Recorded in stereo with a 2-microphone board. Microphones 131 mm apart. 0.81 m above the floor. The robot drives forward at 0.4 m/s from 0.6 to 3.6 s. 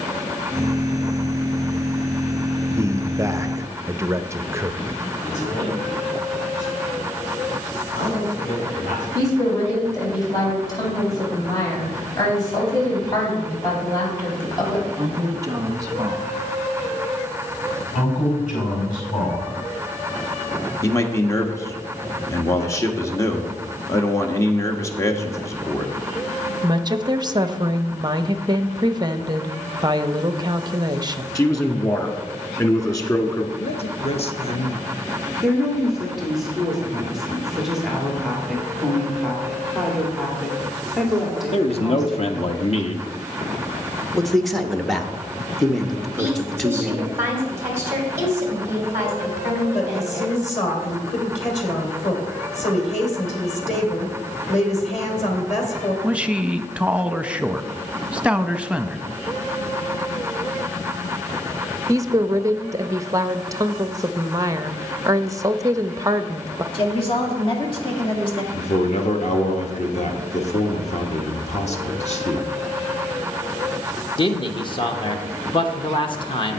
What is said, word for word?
Be back, I directed curtly. These malignant and deflowered tumblers of the mire are insulted and pardoned by the laughter of the upper Uncle John's Hall. Uncle John's Hall. He might be nervous, and while the ship is new, I don't want any nervous passengers aboard. Much of their suffering might have been prevented by a little calculation. She was in water, and with a stroke of... What's There are no conflicting schools of medicine, such as allopathic, homeopathic, hydropathic, epileptic... There is no friend like me. What's the excitement about? Demanded the first of the two men. Defines the texture, instantly applies the permanent But he soon saw that he couldn't catch it on foot, so he hastened to the stable, laid his hands on the best foot. Was she tall or short, stout or slender? These beribboned and beflowered tumbrils of the mire are insulted and pardoned. Jed resolved never to make another step. For another hour after that, the former found it impossible to sleep. Dimly he saw her, but for the last time,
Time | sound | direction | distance
2.7 | a man speaking | 20° right (ahead or behind) | 0.5 m
5.2 | a man speaking | 75° left (ahead or behind) | 4 m
9.2 | a woman speaking | 25° left (ahead or behind) | 4.5 m
15.0 | a man speaking | 25° right (ahead or behind) | 1.1 m
17.9 | a man speaking | 75° left (ahead or behind) | 5.5 m
20.8 | a man speaking | 20° left (ahead or behind) | 1.2 m
26.6 | a woman speaking | 30° right (ahead or behind) | 0.6 m
31.4 | a man speaking | 25° left (ahead or behind) | 1.4 m
33.6 | a man speaking | 50° left (ahead or behind) | 1.0 m
35.4 | a woman speaking | centre (ahead or behind) | 2 m
41.5 | a man speaking | 45° left (ahead or behind) | 0.9 m
44.1 | a man speaking | centre (ahead or behind) | 0.9 m
46.0 | a woman speaking | 20° right (ahead or behind) | 3 m
49.7 | a woman speaking | 55° left (ahead or behind) | 2.5 m
56.0 | a man speaking | 10° right (ahead or behind) | 0.6 m
61.9 | a woman speaking | 25° right (ahead or behind) | 0.6 m
66.7 | a woman speaking | 40° left (ahead or behind) | 2 m
68.5 | a man speaking | 55° left (ahead or behind) | 1.3 m
74.2 | a man speaking | 35° left (ahead or behind) | 0.8 m